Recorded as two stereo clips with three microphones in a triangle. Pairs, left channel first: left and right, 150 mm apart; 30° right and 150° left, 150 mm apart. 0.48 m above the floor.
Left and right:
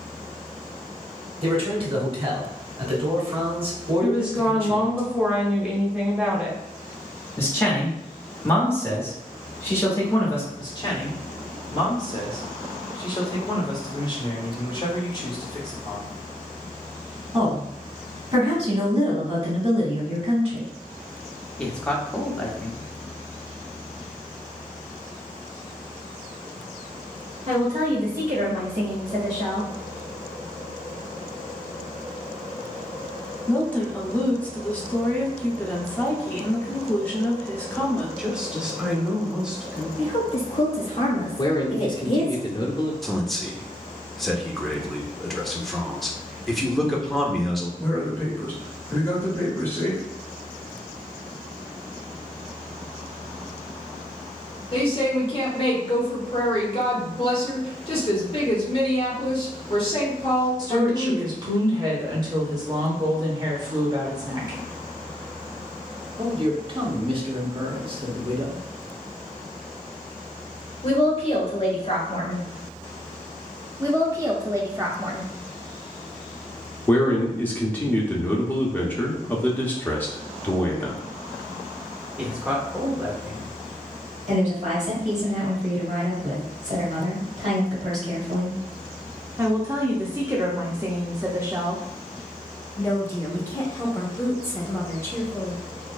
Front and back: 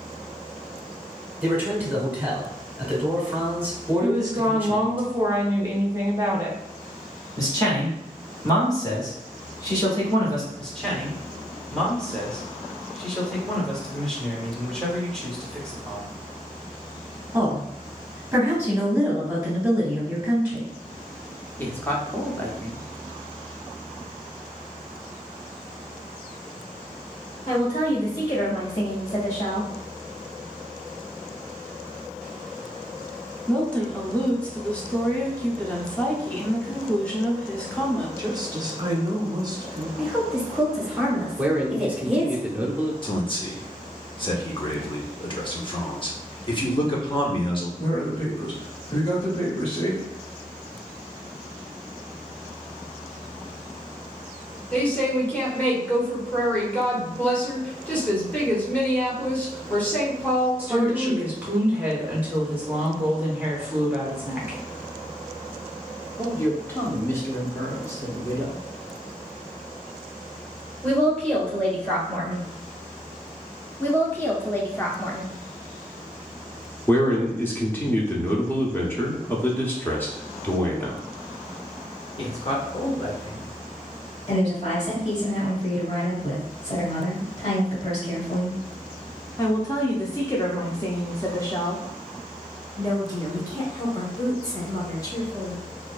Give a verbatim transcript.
They returned to the hotel. At the door, Franz ordered... He was gone long before I knew anything about it. Miss Channing, Mom says she shall take one of us... Miss Channing, Mom says she shall take one of us to the missionary meeting, whichever you choose to fix upon. Oh, perhaps you know little about the nobility of your country. It's got cold, I think. I will tell you the secret of my singing, said the shell. Milton alludes to the story of Cupid and Psyche in the conclusion of his comment. Just as I know most people. I hope this quilt is harmless. Wherein is continued the notable excellency, said he gravely, addressing Franz. If you look upon me as a... Where are the papers? Have you got the papers safe? They say we can't make Gopher Prairie, God bless her, just as big as Minneapolis or Saint Paul. Stuart shook his plumed head until his long golden hair flew about his neck. Hold your tongue, Mister Emperor, said the widow. We will appeal to Lady Throckmorton. We will appeal to Lady Throckmorton. Wherein is continued the notable adventure of the distressed duenna. It's got cold, I think. And there's a five cent piece in that one for you to ride up with, said her mother, tying up the purse carefully. I will tell you the secret of my singing, said the shell. No, dear, we can't help our boots, said Mother cheerfully.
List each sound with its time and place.
1.4 s a man speaking: 135° right, 1.4 m
4.0 s a woman speaking: 165° right, 0.9 m
7.4 s a man speaking: 25° left, 1.5 m
10.6 s a man speaking: 55° left, 1.6 m
17.3 s a woman speaking: 140° right, 1.3 m
21.6 s a man speaking: 20° left, 0.7 m
27.5 s a woman speaking: 65° right, 1.5 m
33.5 s a woman speaking: 30° left, 0.9 m
38.2 s a woman speaking: 170° right, 0.8 m
40.0 s a woman speaking: 65° left, 1.7 m
41.4 s a man speaking: 85° left, 0.8 m
43.0 s a man speaking: straight ahead, 0.9 m
47.8 s a man speaking: 20° left, 1.7 m
54.7 s a woman speaking: 45° left, 1.5 m
60.6 s a woman speaking: 135° right, 1.1 m
66.2 s a man speaking: 90° right, 0.9 m
70.8 s a woman speaking: 50° left, 1.7 m
73.8 s a woman speaking: 80° right, 0.8 m
76.9 s a man speaking: 30° left, 0.9 m
82.2 s a man speaking: 10° right, 0.9 m
84.3 s a woman speaking: 75° right, 2 m
89.4 s a woman speaking: 50° right, 0.7 m
92.8 s a woman speaking: 25° left, 1.0 m